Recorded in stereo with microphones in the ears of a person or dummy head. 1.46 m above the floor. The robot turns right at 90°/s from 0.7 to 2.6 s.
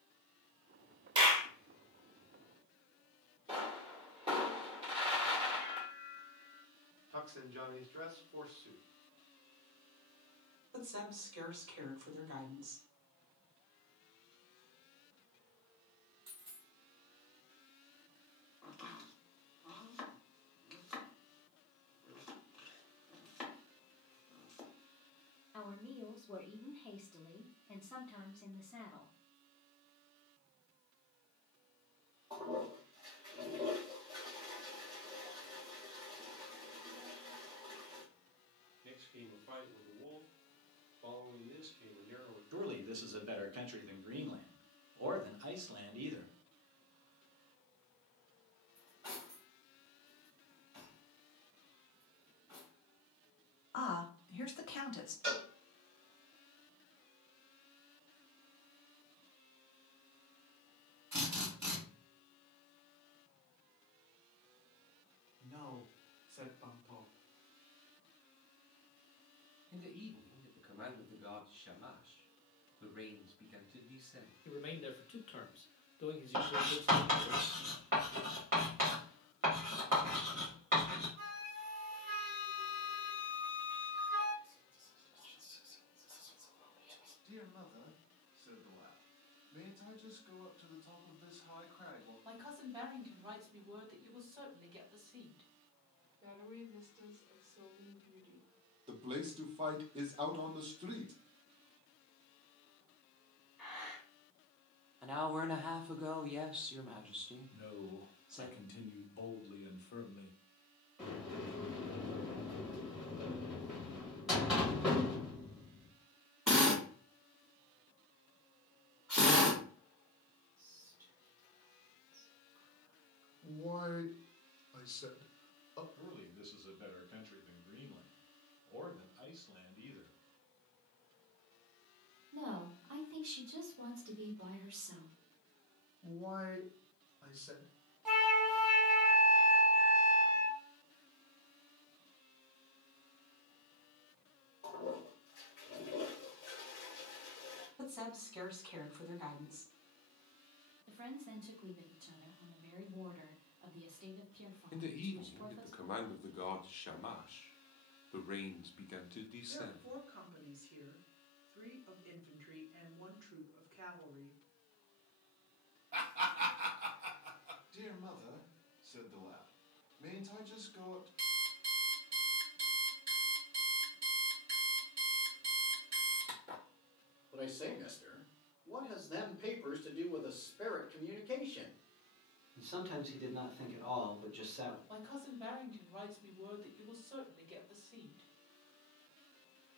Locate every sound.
1.1 s a clap: 30° right, 0.8 m; by 1.5 s straight ahead, 0.8 m
3.5 s a pop: 30° right (ahead or behind), 1.2 m
5.6 s a bell: 50° right (ahead or behind), 1.1 m
7.1 s a man speaking: 60° right (ahead or behind), 1.2 m
10.7 s a woman speaking: 65° right (ahead or behind), 1.5 m
16.3 s a dropped coin: 25° right (ahead or behind), 1.6 m
18.6 s chopping: centre (ahead or behind), 0.8 m
25.5 s a woman speaking: 5° left (ahead or behind), 0.5 m
32.3 s a toilet flushing: 25° right (ahead or behind), 0.6 m
38.8 s a man speaking: 55° right (ahead or behind), 1.3 m
42.5 s a man speaking: 85° right, 0.7 m
48.8 s cutlery clinking: 20° right (ahead or behind), 1.1 m
53.7 s a woman speaking: 60° left (ahead or behind), 0.8 m
55.2 s a cowbell: 50° right (ahead or behind), 1.7 m
61.1 s a drill: 15° right (ahead or behind), 1.7 m
65.4 s a man speaking: 30° right (ahead or behind), 1.4 m
69.7 s a man speaking: 15° right (ahead or behind), 1.5 m
74.5 s a man speaking: 40° left (ahead or behind), 0.6 m
76.3 s writing: 45° right (ahead or behind), 0.9 m
81.2 s a flute: 50° right (ahead or behind), 0.7 m
84.4 s whispering: 5° right (ahead or behind), 1.1 m
87.2 s a man speaking: 35° right (ahead or behind), 0.9 m
92.2 s a woman speaking: 25° right (ahead or behind), 1.5 m
96.2 s a woman speaking: 20° right (ahead or behind), 1.2 m
98.9 s a man speaking: 25° right (ahead or behind), 0.8 m
103.6 s breathing: 5° right (ahead or behind), 1.2 m
105.0 s a woman speaking: 5° right (ahead or behind), 0.6 m
107.5 s a man speaking: 50° left (ahead or behind), 0.8 m
111.0 s a sliding door: 5° right (ahead or behind), 1.0 m
116.5 s a drill: 5° right (ahead or behind), 1.4 m
120.6 s whispering: 15° right (ahead or behind), 1.1 m
123.4 s a man speaking: 25° left (ahead or behind), 0.7 m
126.0 s a man speaking: 25° right (ahead or behind), 1.5 m
132.3 s a woman speaking: 70° right (ahead or behind), 0.8 m
136.0 s a man speaking: 15° right (ahead or behind), 1.0 m
138.1 s a flute: 5° right (ahead or behind), 0.6 m
144.6 s a toilet flushing: 55° left (ahead or behind), 0.8 m
147.8 s a woman speaking: 15° right (ahead or behind), 1.5 m
150.9 s a woman speaking: 45° right (ahead or behind), 0.6 m
154.7 s a man speaking: 40° left (ahead or behind), 0.6 m
159.5 s a woman speaking: 75° right (ahead or behind), 0.9 m
165.9 s laughter: 40° right (ahead or behind), 0.6 m
167.7 s a man speaking: 15° right (ahead or behind), 1.5 m
171.2 s an alarm clock: 40° right (ahead or behind), 1.3 m
177.3 s a man speaking: 5° right (ahead or behind), 0.8 m
182.6 s a man speaking: 35° right (ahead or behind), 1.4 m
184.9 s a woman speaking: 20° right (ahead or behind), 1.4 m